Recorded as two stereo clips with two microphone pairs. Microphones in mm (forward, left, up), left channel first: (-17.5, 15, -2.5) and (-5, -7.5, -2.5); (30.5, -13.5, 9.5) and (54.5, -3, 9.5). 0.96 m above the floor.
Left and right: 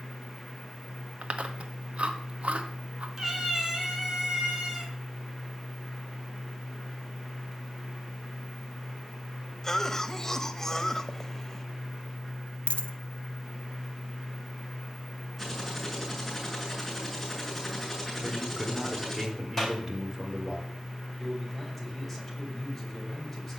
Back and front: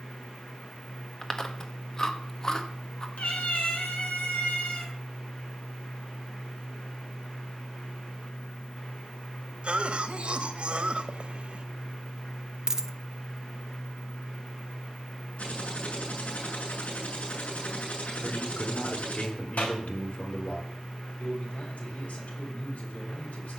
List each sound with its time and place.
1.2 s chewing: 95° right, 1.5 m
3.2 s a cat meowing: 140° right, 4 m
9.6 s a cough: 50° left, 1.3 m
12.7 s a dropped coin: 85° left, 0.8 m
15.4 s typing on a keyboard: 160° right, 7.5 m
18.2 s a man speaking: 130° right, 3.5 m
19.6 s a clap: 160° right, 6 m
21.2 s a man speaking: 160° right, 6 m